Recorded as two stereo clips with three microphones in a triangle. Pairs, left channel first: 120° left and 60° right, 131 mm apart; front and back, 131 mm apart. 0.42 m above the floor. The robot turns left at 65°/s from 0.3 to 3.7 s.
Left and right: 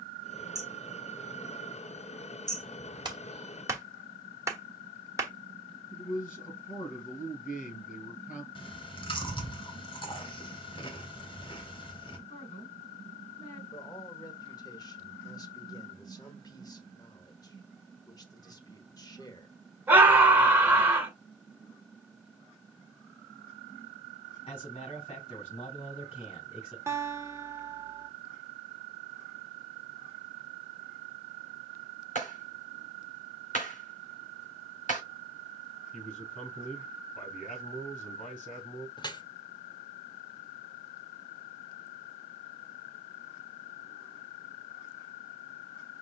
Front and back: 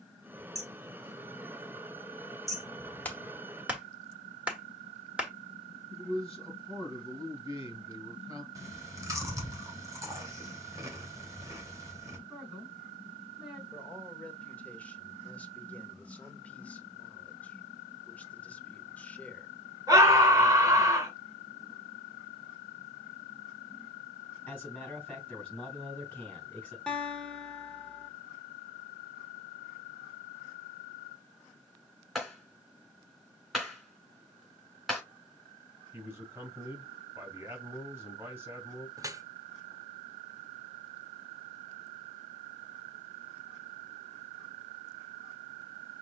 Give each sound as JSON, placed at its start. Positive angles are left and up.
{"t": 0.6, "sound": "hammering", "azimuth_deg": -120, "distance_m": 1.4}
{"t": 3.0, "sound": "a clap", "azimuth_deg": -65, "distance_m": 1.2}
{"t": 5.9, "sound": "a man speaking", "azimuth_deg": 110, "distance_m": 3.0}
{"t": 8.6, "sound": "chewing", "azimuth_deg": 130, "distance_m": 1.6}
{"t": 12.3, "sound": "a man speaking", "azimuth_deg": 95, "distance_m": 3.5}
{"t": 13.7, "sound": "a man speaking", "azimuth_deg": 75, "distance_m": 1.1}
{"t": 19.9, "sound": "a scream", "azimuth_deg": -130, "distance_m": 1.6}
{"t": 24.5, "sound": "a man speaking", "azimuth_deg": 80, "distance_m": 3.5}
{"t": 26.9, "sound": "a guitar", "azimuth_deg": -70, "distance_m": 1.4}
{"t": 32.1, "sound": "a clap", "azimuth_deg": 90, "distance_m": 3.0}
{"t": 35.9, "sound": "a man speaking", "azimuth_deg": 105, "distance_m": 2.5}
{"t": 39.0, "sound": "dripping", "azimuth_deg": 135, "distance_m": 0.6}